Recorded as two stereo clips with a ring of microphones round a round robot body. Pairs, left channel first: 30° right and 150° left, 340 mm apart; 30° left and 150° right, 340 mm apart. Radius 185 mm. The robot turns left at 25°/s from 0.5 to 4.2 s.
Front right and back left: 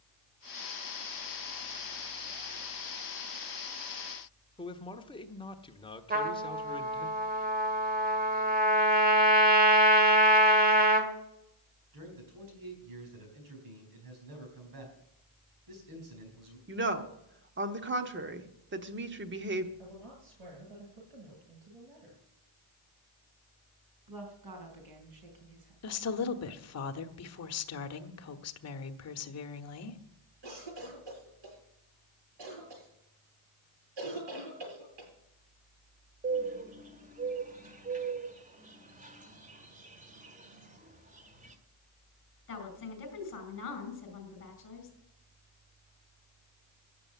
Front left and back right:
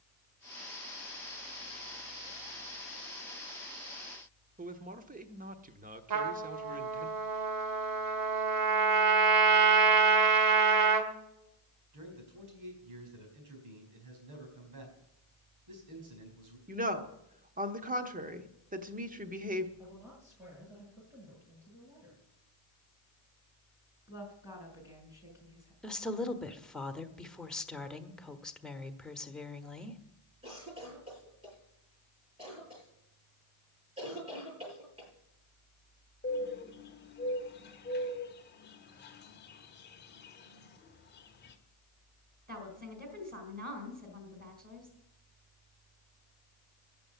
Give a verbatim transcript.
But with Marfa Ignatu carries out her intent. During the twenty-eight years that have intervened, it has never come back. This incident was... You know, on the contrary, that Dmitri behaved... I will not swear that I put the note into the letter. Love got up again, shaking his head. Just a little bit, Father, before starting, coaxed Mary perseveringly. Thou wilt sing a different song anon, said one of the bachelors.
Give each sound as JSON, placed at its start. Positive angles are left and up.
{"t": 4.6, "sound": "a man speaking", "azimuth_deg": -95, "distance_m": 1.1}
{"t": 6.1, "sound": "a trumpet", "azimuth_deg": -150, "distance_m": 1.7}
{"t": 11.9, "sound": "a man speaking", "azimuth_deg": 175, "distance_m": 4.5}
{"t": 16.7, "sound": "a woman speaking", "azimuth_deg": 165, "distance_m": 1.3}
{"t": 19.8, "sound": "a woman speaking", "azimuth_deg": 125, "distance_m": 10.0}
{"t": 24.1, "sound": "a woman speaking", "azimuth_deg": 130, "distance_m": 4.5}
{"t": 25.8, "sound": "a woman speaking", "azimuth_deg": -55, "distance_m": 1.2}
{"t": 30.4, "sound": "a cough", "azimuth_deg": 135, "distance_m": 8.0}
{"t": 36.2, "sound": "a bird", "azimuth_deg": 85, "distance_m": 1.4}
{"t": 42.5, "sound": "a woman speaking", "azimuth_deg": -85, "distance_m": 4.0}